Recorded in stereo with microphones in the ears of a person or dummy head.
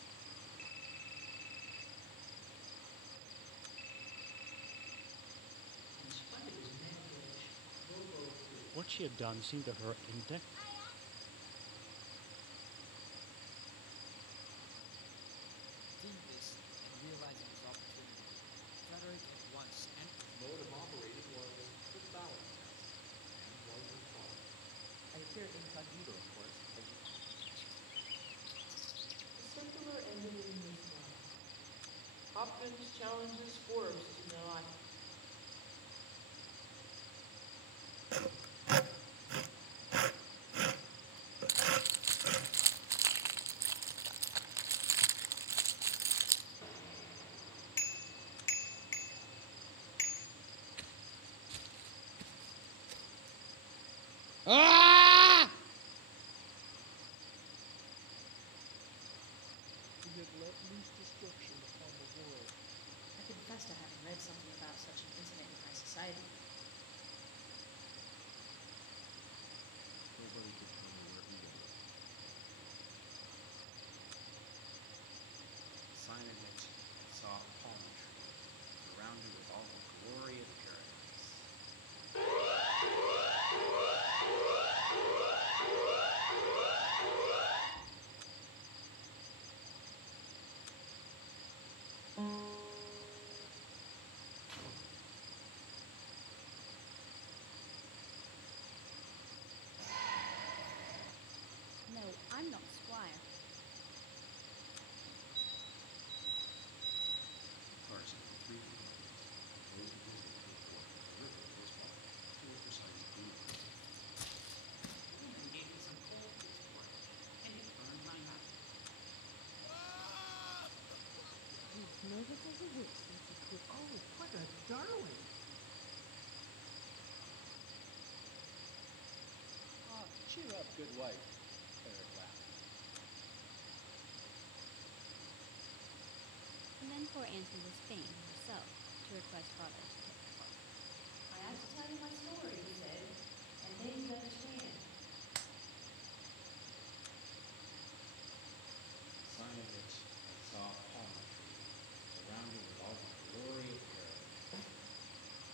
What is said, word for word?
What she had done seemed to her index. Seeing this and realizing his opportunity, Frederick at once entered. Mode of operating was the balance test and was recalled. I appear incognito, of course. The circular ended in this way. Hopkins challenges Forbes to no life. Ah! He had let loose destruction upon the world. I confess to having read something about such an incident in high society. Nobody could tell me where he was. Simon mentioned and saw a palm tree surrounded with all the glory of paradise. No, I'm not Squire. Carson, three components. Those who visit the fort, the river, this one, to a precise group. Women gave me some coal this morning, and it burned my knife. He's nervous as a witch since he could. Oh, what a darling! Ah, cheer up, good wife. Eric laughed. And then poor Auntie was fain herself to request Father to take the part. I have to tell you my story, he said, and then you understand. Simon Rich saw a palm tree surrounded with all the glory of paradise.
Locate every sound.
0.6 s a phone ringing: 5° left (ahead or behind), 3 m
6.0 s a man speaking: 60° left (ahead or behind), 7.5 m
8.7 s a man speaking: 30° right (ahead or behind), 0.6 m
10.5 s a child speaking: 75° left (ahead or behind), 1.1 m
16.0 s a man speaking: 70° left (ahead or behind), 1.3 m
20.2 s a man speaking: 15° left (ahead or behind), 5.5 m
25.1 s a man speaking: 15° right (ahead or behind), 2 m
27.1 s a bird: 50° left (ahead or behind), 0.6 m
29.4 s a woman speaking: 25° right (ahead or behind), 4.5 m
38.1 s sawing: 70° right (ahead or behind), 0.8 m
41.5 s keys jangling: 20° right (ahead or behind), 0.5 m
46.6 s a bicycle bell: 15° left (ahead or behind), 3 m
50.8 s footsteps: 10° right (ahead or behind), 1.6 m; by 53.4 s 50° right (ahead or behind), 2.5 m
54.5 s a scream: 25° right (ahead or behind), 1.0 m
60.0 s a woman speaking: 40° right (ahead or behind), 0.6 m
63.2 s a woman speaking: 15° left (ahead or behind), 3.5 m
70.2 s a man speaking: 80° left, 1.2 m
76.0 s a man speaking: 50° right (ahead or behind), 2.5 m
82.1 s a siren: 70° left (ahead or behind), 7.5 m; by 87.7 s 85° left, 11.5 m
87.8 s a cupboard door: 55° right (ahead or behind), 3 m
92.2 s a guitar: 10° right (ahead or behind), 2 m
94.5 s a gunshot: centre (ahead or behind), 4.5 m
99.8 s a shout: 45° right (ahead or behind), 1.8 m
101.9 s a woman speaking: 45° right (ahead or behind), 1.0 m
105.1 s a fire alarm: 40° right (ahead or behind), 2.5 m
107.7 s a man speaking: 70° left (ahead or behind), 2.5 m
113.5 s footsteps: 60° left (ahead or behind), 4.5 m; by 115.0 s 55° left (ahead or behind), 3 m
115.1 s a man speaking: 90° left, 4.5 m
119.6 s crying: 75° left (ahead or behind), 1.0 m
121.7 s a woman speaking: 60° left (ahead or behind), 0.9 m
123.7 s a woman speaking: 60° right (ahead or behind), 1.5 m
129.9 s a man speaking: 20° right (ahead or behind), 2.5 m
136.8 s a woman speaking: 40° right (ahead or behind), 0.8 m
141.3 s a woman speaking: 20° left (ahead or behind), 8.5 m
145.3 s a clap: 50° right (ahead or behind), 0.7 m
149.2 s a man speaking: 35° left (ahead or behind), 3.5 m
154.5 s a snare drum: 20° left (ahead or behind), 4.5 m